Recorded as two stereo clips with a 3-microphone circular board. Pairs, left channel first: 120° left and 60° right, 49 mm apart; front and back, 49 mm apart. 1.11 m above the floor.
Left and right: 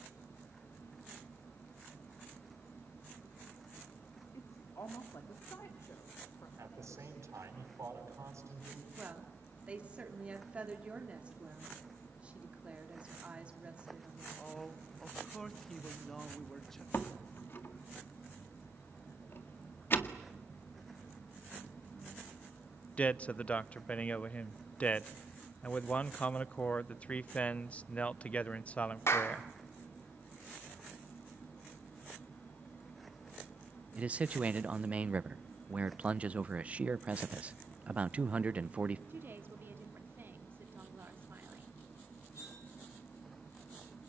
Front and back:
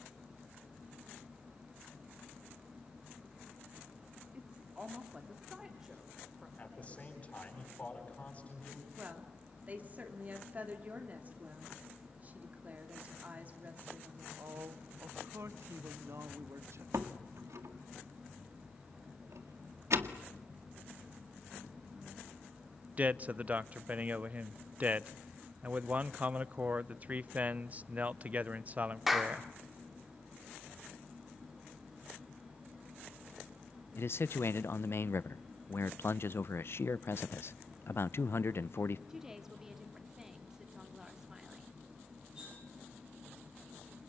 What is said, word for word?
It's almost like a sideshow, perhaps. At the same time, he fought a constant duel. Well, they certainly have feathered your nest well, she declared as her eyes rested on him. Oh, of course he will know we were just... Dead, said the doctor, bending over him. Dead. And with one common accord, the three friends knelt together in silent prayer. It is situated on the main river, where it plunges over a sheer precipice, about two hundred forty... Two days will be a different thing, said Danglars, smiling.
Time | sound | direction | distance
4.3 | a woman speaking | 115° left | 2 m
6.6 | a man speaking | 60° right | 9 m
9.0 | a woman speaking | 125° right | 3 m
14.4 | a man speaking | 155° right | 1.4 m
16.9 | a door slam | 165° left | 1.7 m
23.0 | a man speaking | 155° left | 0.5 m
29.1 | a clap | 95° left | 2.5 m
34.0 | a man speaking | 5° right | 0.7 m
39.1 | a woman speaking | 100° right | 3 m
42.4 | cutlery clinking | 105° left | 9.5 m